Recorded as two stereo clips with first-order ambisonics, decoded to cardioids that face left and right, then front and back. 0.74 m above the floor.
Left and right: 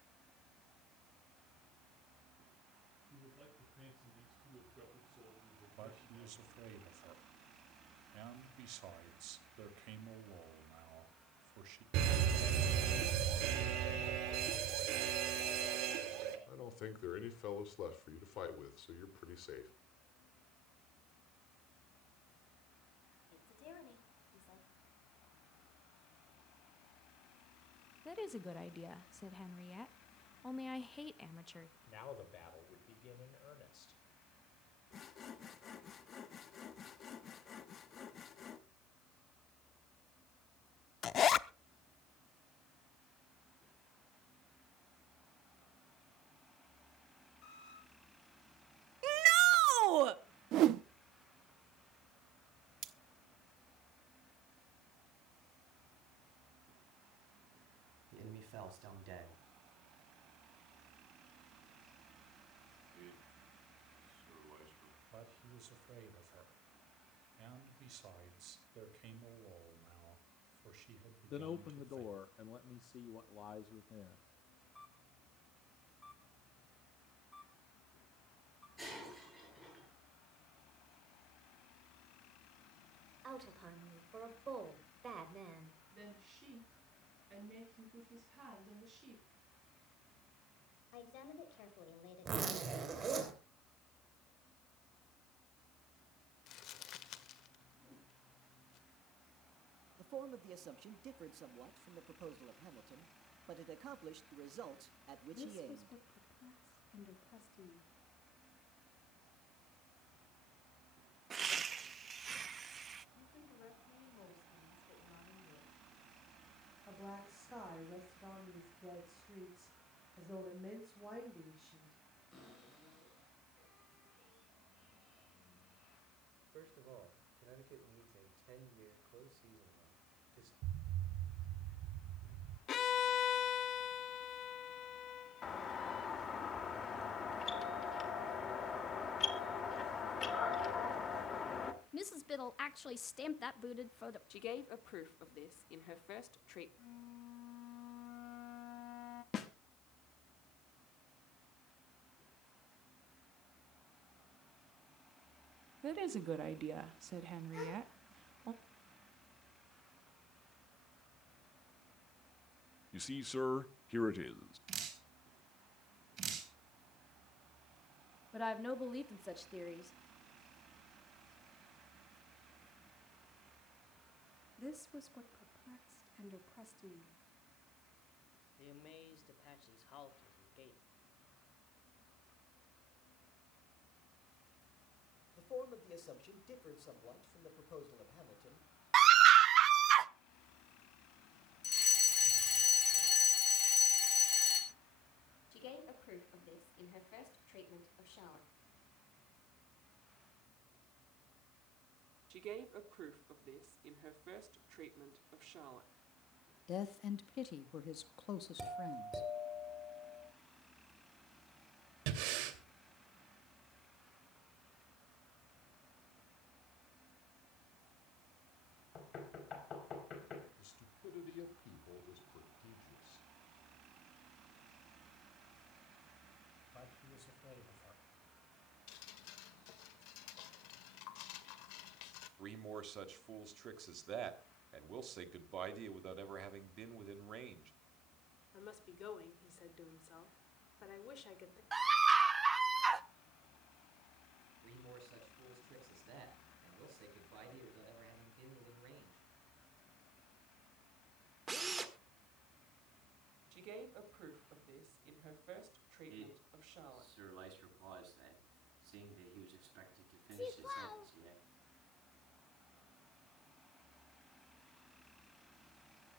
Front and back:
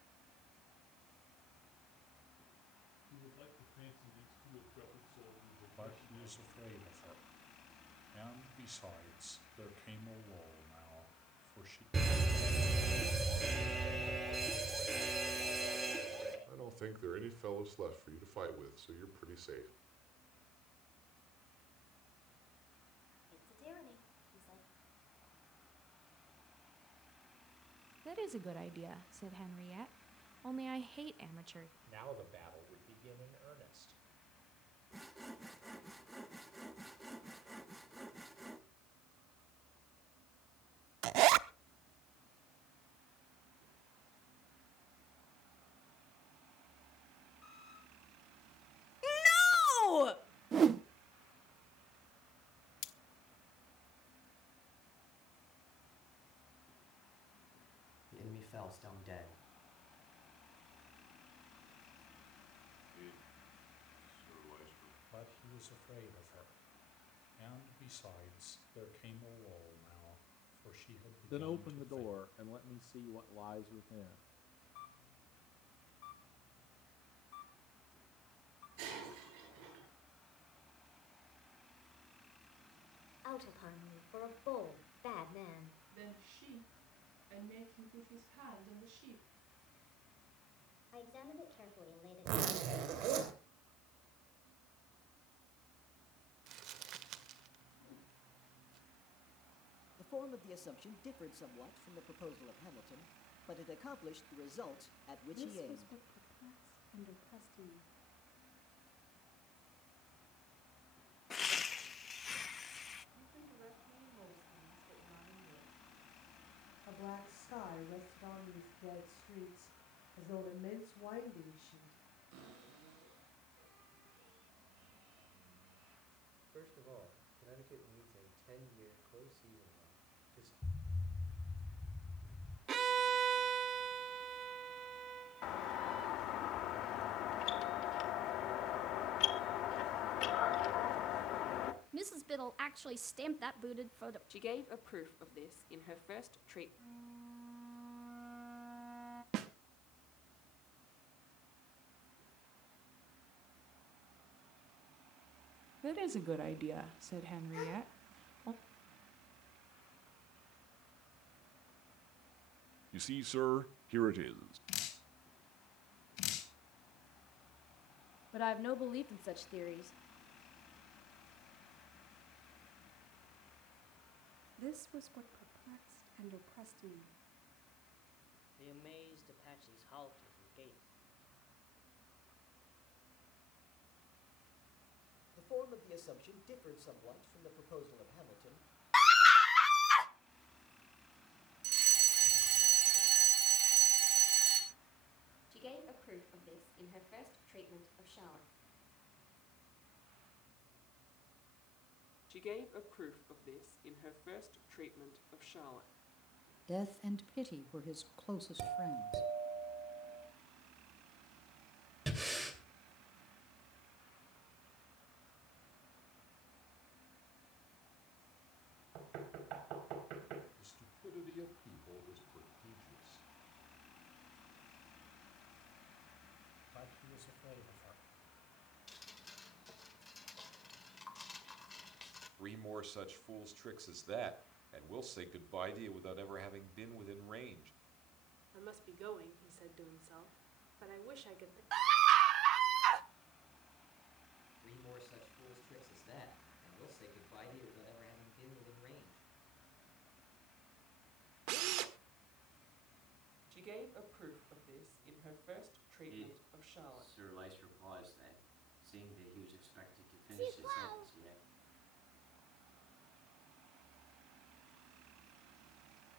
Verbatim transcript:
He would like to fancy these two intrepid soldiers, but he is afraid of her. And besides, there came a lull now, for she... I don't think there are any fellows left for you to fight with, so you're pretty safe. It's a tyranny, he said. That is a good idea, said Henriette. Only I hate amateur. Now the battle would begin in earnest. No! The enemy fell, stone dead. But he was afraid of her. And besides, there came a lull now, for she had begun Then open the door and let me see what lies within. Out upon you for a bold, bad man. Then sheep, and make him put his hand in the sheep. I examined it carefully and laid it down. The form of the assumption differed somewhat from the proposal of Hamilton, but it accomplished the result at which this he aimed. This was what perplexed and oppressed me. A black sky rested on these dead streets, as though an immense winding sheet. First of all, Connecticut needs a ten-year closed season law to... Missus Biddle actually stamped that booted photo. She gave a proof of this in her first trip. That is a good idea, said Henriette. Oh. You see, sir, here it is. But I have no belief in such theories. This was what perplexed and oppressed me. The amazed Apaches halted and gaped. The form of the assumption differed somewhat from the proposal of Hamilton. She gave a proof of this in her first treatment of shower. She gave a proof of this in her first treatment of Charlotte. Death and pity were his closest friends. The stupidity of people is prodigious. But he was afraid of her. Three more such fool's tricks as that, and we'll say goodbye to you without ever having been within range. I must be going, he said to himself, but I wish I could think. Three more such fool's tricks as that, and we'll say goodbye to you without ever having been within range. She gave a proof of this in her first treatment it, of Charlotte. Sir Lyce replies that, seeing that he was expected to finish his sentence yet.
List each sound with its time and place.
3.1 s a man speaking: 5° right, 5.5 m; by 6.8 s 20° right, 7.5 m
5.8 s a man speaking: 95° right, 2 m
11.9 s a fire alarm: 105° right, 3 m
16.5 s a man speaking: 130° left, 2.5 m
23.3 s a woman speaking: 60° left, 5.5 m
28.1 s a woman speaking: 150° left, 0.6 m
31.9 s a man speaking: 135° left, 3 m
34.9 s sawing: 105° left, 0.9 m
41.0 s a zipper: 150° left, 0.5 m
47.4 s a squeak: 70° left, 5.5 m
49.0 s a shout: 75° right, 0.8 m
50.5 s a whoosh: 120° right, 0.5 m
52.8 s cutlery clinking: 35° right, 0.9 m
58.1 s a man speaking: 65° right, 5.5 m
62.9 s a man speaking: 40° right, 6.5 m
65.1 s a man speaking: 45° right, 3.5 m
71.3 s a man speaking: 40° left, 0.8 m
74.8 s a camera shutter: 5° left, 7.5 m
78.8 s breaking glass: straight behind, 10 m
83.2 s a woman speaking: 20° right, 3.5 m
85.9 s a woman speaking: 160° right, 10 m
90.9 s a woman speaking: 65° left, 3 m
92.2 s a zipper: 155° right, 3.5 m
96.5 s crumpling: 135° left, 1.3 m
97.8 s a whoosh: 5° left, 7.5 m
100.0 s a man speaking: 60° right, 1.0 m
105.3 s a woman speaking: 35° left, 1.6 m
111.3 s laughter: 50° right, 0.6 m
113.2 s a woman speaking: 130° left, 4 m
116.9 s a woman speaking: straight ahead, 4.5 m
122.3 s a cupboard door: 165° left, 9.5 m
126.5 s a man speaking: 125° right, 3 m
130.6 s an explosion: 80° right, 0.6 m
132.7 s a violin: 130° left, 0.6 m
135.4 s a doorbell: 30° left, 1.8 m
141.9 s a woman speaking: 130° left, 0.7 m
144.3 s a woman speaking: 55° left, 1.5 m
146.8 s a flute: 100° left, 1.1 m
149.3 s a snare drum: 145° left, 1.3 m
155.8 s a woman speaking: 130° right, 1.1 m
157.5 s a gasp: 20° left, 5 m
162.9 s a man speaking: 170° left, 0.7 m
164.7 s dripping: 30° right, 3.5 m
168.3 s a woman speaking: 10° left, 1.3 m
174.6 s a woman speaking: 175° left, 1.6 m
178.6 s a man speaking: 50° left, 2 m
185.4 s a man speaking: 35° left, 3.5 m
188.9 s a scream: 75° right, 0.5 m
191.6 s a fire alarm: 150° left, 4.5 m
195.5 s a woman speaking: 80° left, 6 m
202.3 s a woman speaking: 55° right, 1.8 m
206.7 s a woman speaking: 90° left, 1.0 m
208.6 s a doorbell: 170° right, 3.5 m
212.1 s breathing: 100° right, 2.5 m
218.9 s knocking: 150° left, 4 m
220.6 s a man speaking: 75° left, 2.5 m
226.7 s a man speaking: 20° left, 4 m
228.9 s dripping: 80° left, 1.6 m
232.4 s a man speaking: 135° right, 2 m
238.5 s a woman speaking: 140° left, 2.5 m
241.7 s a scream: 165° right, 0.6 m
244.6 s a man speaking: 60° right, 7.5 m
251.5 s a drill: 165° right, 1.5 m
253.5 s a woman speaking: 125° right, 4 m
256.1 s a man speaking: 125° right, 7 m
260.3 s a child speaking: 165° left, 1.5 m